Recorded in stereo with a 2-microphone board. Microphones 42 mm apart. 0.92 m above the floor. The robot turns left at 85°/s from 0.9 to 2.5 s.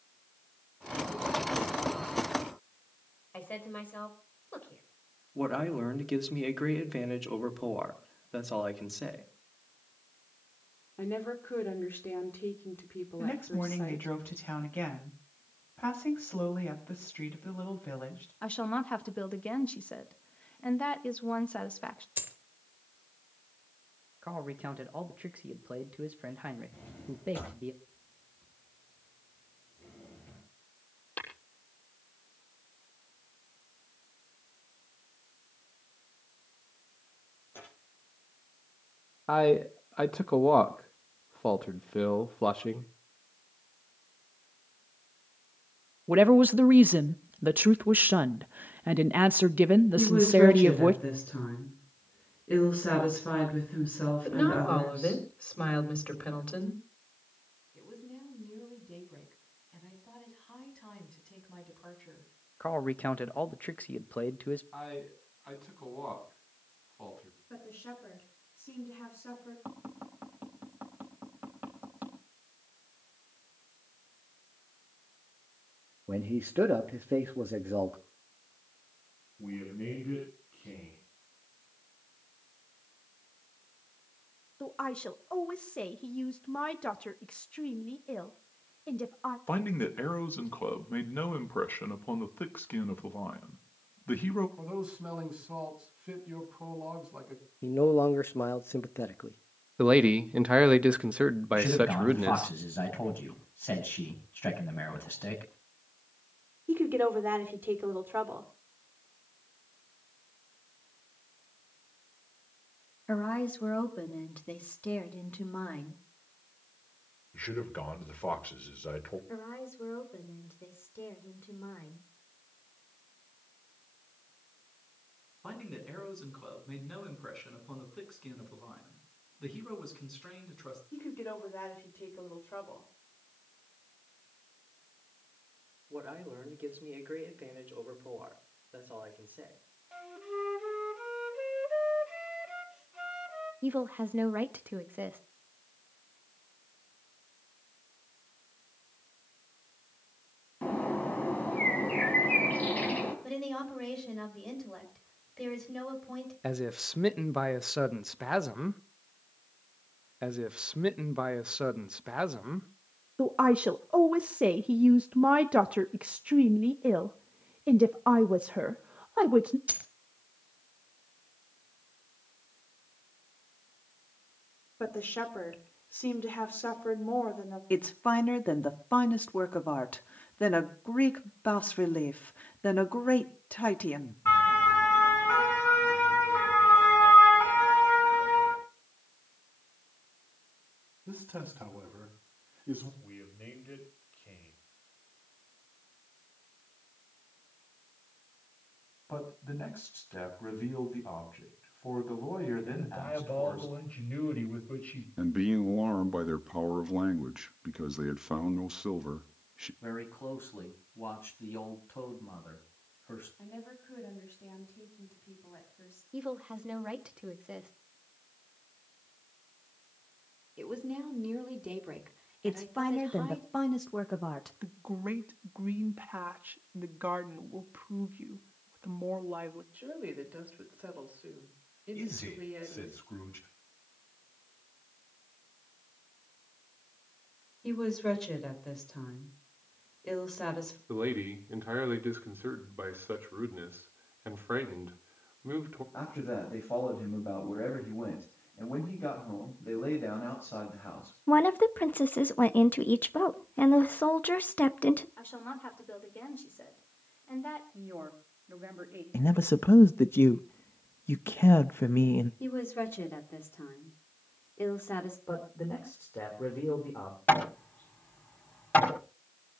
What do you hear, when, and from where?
3.3 s a woman speaking: 40° left (ahead or behind), 4 m
5.3 s a man speaking: centre (ahead or behind), 2 m
11.0 s a woman speaking: 60° left (ahead or behind), 2 m
13.2 s a woman speaking: 65° left (ahead or behind), 4.5 m
18.4 s a woman speaking: 30° left (ahead or behind), 1.2 m
22.2 s a dropped coin: 50° right (ahead or behind), 1.0 m
24.2 s a man speaking: 40° right (ahead or behind), 1.1 m
26.7 s a drawer: 50° left (ahead or behind), 9.5 m
31.2 s tapping: 50° left (ahead or behind), 6 m
37.5 s tearing paper: 55° left (ahead or behind), 9.5 m
39.3 s a man speaking: 15° left (ahead or behind), 0.6 m
46.1 s a woman speaking: 50° right (ahead or behind), 0.6 m
50.0 s a woman speaking: 35° left (ahead or behind), 10 m
54.2 s a woman speaking: 35° left (ahead or behind), 4 m
57.7 s a woman speaking: 20° left (ahead or behind), 6 m
62.6 s a man speaking: 40° left (ahead or behind), 0.7 m
64.7 s a man speaking: 15° left (ahead or behind), 7 m
67.5 s a woman speaking: 60° left (ahead or behind), 9 m
69.7 s tapping: 50° right (ahead or behind), 4 m
76.1 s a man speaking: 75° right (ahead or behind), 1.1 m
79.4 s a man speaking: 35° left (ahead or behind), 9 m
84.6 s a woman speaking: 25° left (ahead or behind), 1.0 m
89.5 s a man speaking: 50° left (ahead or behind), 1.5 m
94.6 s a man speaking: 15° right (ahead or behind), 5 m
97.6 s a man speaking: 70° left (ahead or behind), 0.6 m
99.8 s a man speaking: 30° right (ahead or behind), 0.7 m
101.5 s a man speaking: 65° left (ahead or behind), 5.5 m
106.7 s a woman speaking: 55° right (ahead or behind), 2.5 m
113.1 s a woman speaking: 40° left (ahead or behind), 2 m
117.3 s a man speaking: 45° left (ahead or behind), 3 m
119.3 s a woman speaking: 80° left, 3 m
125.4 s a man speaking: 10° left (ahead or behind), 8 m
130.9 s a woman speaking: 70° left (ahead or behind), 4 m
135.9 s a man speaking: 45° right (ahead or behind), 4 m
139.9 s a flute: 15° right (ahead or behind), 1.8 m
143.6 s a woman speaking: 55° right (ahead or behind), 1.0 m
150.6 s a bird: 40° left (ahead or behind), 3.5 m
153.2 s a woman speaking: 10° left (ahead or behind), 4.5 m
156.4 s a man speaking: 10° right (ahead or behind), 0.7 m
160.2 s a man speaking: 25° right (ahead or behind), 0.7 m
163.2 s a woman speaking: 35° right (ahead or behind), 0.6 m
169.7 s a dropped coin: 35° right (ahead or behind), 0.9 m
174.8 s a woman speaking: 55° left (ahead or behind), 3 m
177.7 s a woman speaking: 40° left (ahead or behind), 1.3 m
184.2 s a siren: 65° left (ahead or behind), 9 m; by 188.6 s 45° left (ahead or behind), 9.5 m
191.1 s a man speaking: 40° right (ahead or behind), 4 m
193.0 s a man speaking: 40° left (ahead or behind), 5 m
199.1 s a man speaking: 60° left (ahead or behind), 6 m
202.7 s a man speaking: 35° left (ahead or behind), 4.5 m
205.2 s a man speaking: 15° right (ahead or behind), 0.9 m
209.8 s a man speaking: 65° left (ahead or behind), 5 m
213.4 s a woman speaking: 85° left, 6 m
216.1 s a woman speaking: 25° right (ahead or behind), 1.6 m
220.6 s a woman speaking: 30° right (ahead or behind), 2.5 m
222.4 s a woman speaking: 5° left (ahead or behind), 1.0 m
224.6 s a woman speaking: 50° right (ahead or behind), 1.1 m
229.7 s a woman speaking: 40° right (ahead or behind), 4 m
231.9 s a man speaking: 80° left, 4.5 m
237.6 s a woman speaking: 10° left (ahead or behind), 4 m
240.9 s a man speaking: 65° right (ahead or behind), 3 m
245.9 s a man speaking: 65° left (ahead or behind), 4.5 m
251.3 s a woman speaking: 45° left (ahead or behind), 0.8 m
255.2 s a woman speaking: 55° left (ahead or behind), 3.5 m
257.7 s a woman speaking: 80° right, 4.5 m
259.1 s a man speaking: 65° left (ahead or behind), 0.5 m
262.4 s a woman speaking: 65° left (ahead or behind), 2.5 m
265.3 s a man speaking: 75° left (ahead or behind), 3 m
267.3 s hammering: 50° left (ahead or behind), 6 m